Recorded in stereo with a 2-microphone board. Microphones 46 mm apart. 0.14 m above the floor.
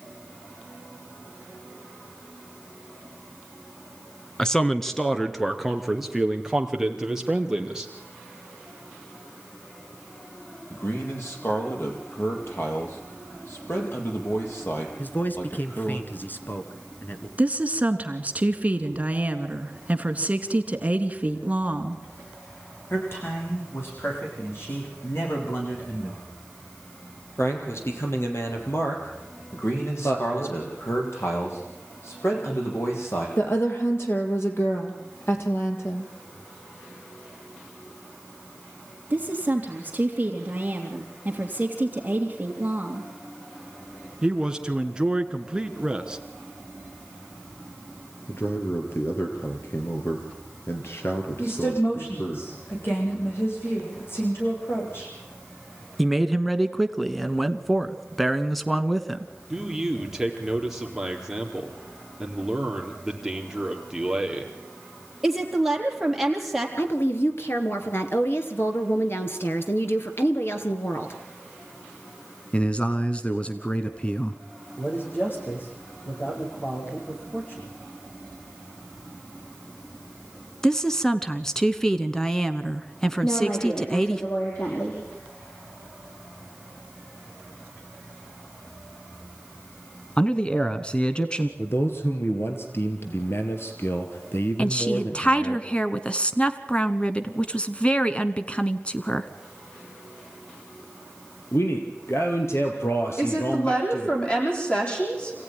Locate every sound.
4.4 s a man speaking: 15° left (ahead or behind), 1.4 m; by 7.9 s 15° right (ahead or behind), 3.5 m
10.7 s a man speaking: 60° left (ahead or behind), 5 m
15.0 s a man speaking: 45° left (ahead or behind), 1.9 m
17.4 s a woman speaking: 30° right (ahead or behind), 1.9 m
22.9 s a man speaking: 55° left (ahead or behind), 9 m
27.4 s a man speaking: 65° left (ahead or behind), 5 m
29.5 s a man speaking: 70° left (ahead or behind), 7.5 m
33.4 s a woman speaking: 60° left (ahead or behind), 4 m
39.1 s a woman speaking: 35° right (ahead or behind), 3 m
44.2 s a man speaking: 15° right (ahead or behind), 1.7 m
48.3 s a man speaking: 60° left (ahead or behind), 3.5 m
51.4 s a woman speaking: 55° left (ahead or behind), 9 m
56.0 s a man speaking: centre (ahead or behind), 1.2 m
59.5 s a man speaking: 10° right (ahead or behind), 3.5 m
65.2 s a woman speaking: 5° right (ahead or behind), 4 m
66.8 s a woman speaking: 60° left (ahead or behind), 2.5 m
72.5 s a man speaking: 25° left (ahead or behind), 1.2 m
74.8 s a man speaking: 50° left (ahead or behind), 8.5 m
80.6 s a woman speaking: 10° left (ahead or behind), 1.1 m
83.2 s a woman speaking: 50° left (ahead or behind), 4.5 m
90.2 s a man speaking: 20° left (ahead or behind), 1.1 m
91.6 s a man speaking: 60° left (ahead or behind), 2.5 m
94.6 s a woman speaking: 25° left (ahead or behind), 1.1 m
101.5 s a man speaking: 70° left (ahead or behind), 3.5 m
103.2 s a woman speaking: 25° left (ahead or behind), 7.5 m